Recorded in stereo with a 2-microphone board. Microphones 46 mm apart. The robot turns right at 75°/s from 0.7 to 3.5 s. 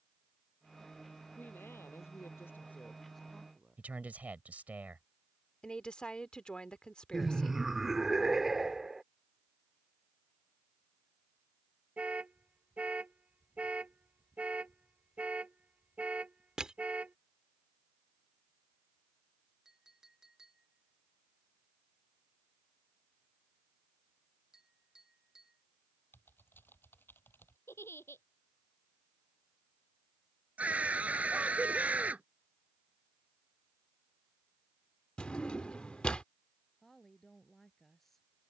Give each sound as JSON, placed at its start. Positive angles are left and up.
{"t": 1.4, "sound": "a woman speaking", "azimuth_deg": 40}
{"t": 3.8, "sound": "a man speaking", "side_deg": -40}
{"t": 5.6, "sound": "a woman speaking", "side_deg": 20}
{"t": 7.1, "sound": "laughter", "side_deg": -10}
{"t": 12.0, "sound": "an alarm", "side_deg": -30}
{"t": 16.6, "sound": "crushing", "side_deg": -20}
{"t": 19.6, "sound": "a clink", "side_deg": -10}
{"t": 26.1, "sound": "typing on a keyboard", "side_deg": 50}
{"t": 27.7, "sound": "a giggle", "side_deg": 70}
{"t": 30.6, "sound": "a scream", "side_deg": -35}
{"t": 35.2, "sound": "a drawer", "side_deg": 25}
{"t": 36.8, "sound": "a woman speaking", "side_deg": 5}